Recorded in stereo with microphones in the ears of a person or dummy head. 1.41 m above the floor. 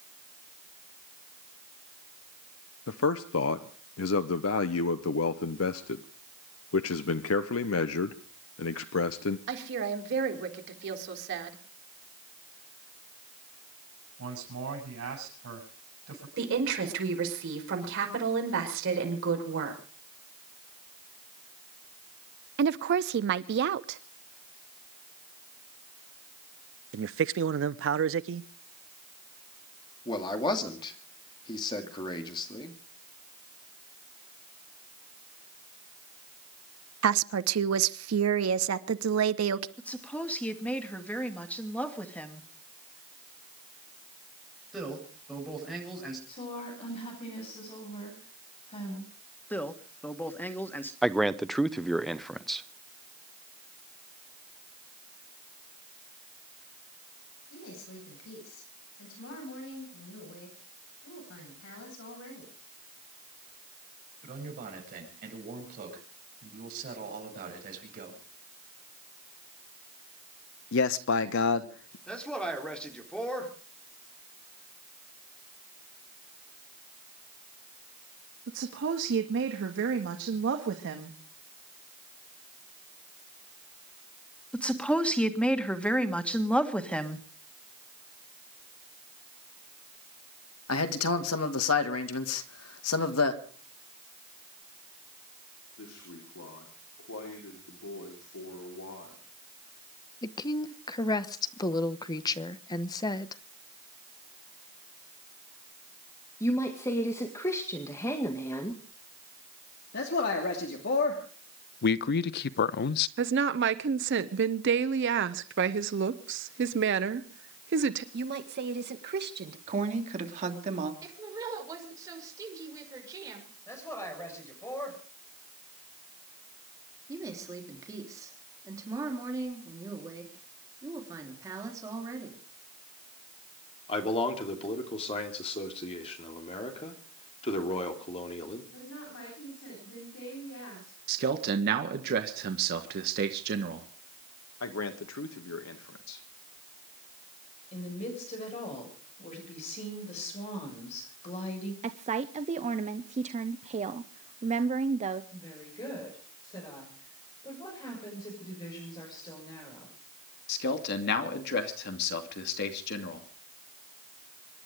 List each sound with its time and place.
2.9 s a man speaking: 70° left (ahead or behind), 0.9 m
9.5 s a woman speaking: 60° right (ahead or behind), 3 m
14.2 s a man speaking: 90° right, 6 m
16.4 s a woman speaking: 65° right (ahead or behind), 5 m
22.6 s a woman speaking: 65° right (ahead or behind), 0.8 m
26.9 s a man speaking: 70° right (ahead or behind), 0.6 m
30.1 s a man speaking: 30° left (ahead or behind), 2.5 m
37.0 s a woman speaking: 80° right, 1.1 m
39.8 s a woman speaking: 15° left (ahead or behind), 2.5 m
44.7 s a man speaking: centre (ahead or behind), 8 m
46.3 s a woman speaking: 45° left (ahead or behind), 8.5 m
49.5 s a man speaking: centre (ahead or behind), 1.4 m
51.0 s a man speaking: 5° right (ahead or behind), 0.7 m
57.5 s a woman speaking: 85° left, 8.5 m
64.2 s a man speaking: 40° right (ahead or behind), 7.5 m
70.7 s a man speaking: 60° left (ahead or behind), 1.2 m
72.1 s a man speaking: 10° left (ahead or behind), 3.5 m
78.5 s a woman speaking: 65° right (ahead or behind), 1.7 m
84.5 s a woman speaking: centre (ahead or behind), 1.4 m
90.7 s a man speaking: 80° left, 2 m
95.8 s a man speaking: 85° left, 4.5 m
100.2 s a woman speaking: 25° left (ahead or behind), 1.0 m
106.4 s a woman speaking: 20° left (ahead or behind), 1.9 m
109.9 s a man speaking: 65° left (ahead or behind), 2.5 m
111.8 s a man speaking: 65° left (ahead or behind), 0.7 m
113.2 s a woman speaking: 65° right (ahead or behind), 1.1 m
118.1 s a woman speaking: 60° right (ahead or behind), 1.6 m
119.7 s a woman speaking: 35° right (ahead or behind), 3 m
121.0 s a woman speaking: 15° right (ahead or behind), 6 m
123.7 s a man speaking: 20° left (ahead or behind), 6 m
127.1 s a woman speaking: 15° right (ahead or behind), 3.5 m
133.9 s a man speaking: 40° left (ahead or behind), 3 m
138.7 s a woman speaking: 75° left (ahead or behind), 9 m
141.1 s a man speaking: 50° right (ahead or behind), 1.6 m
144.6 s a man speaking: 65° left (ahead or behind), 1.8 m
147.7 s a woman speaking: 45° left (ahead or behind), 7.5 m
151.8 s a woman speaking: 40° right (ahead or behind), 0.8 m
155.3 s a woman speaking: 30° left (ahead or behind), 6.5 m
160.5 s a man speaking: 65° left (ahead or behind), 2.5 m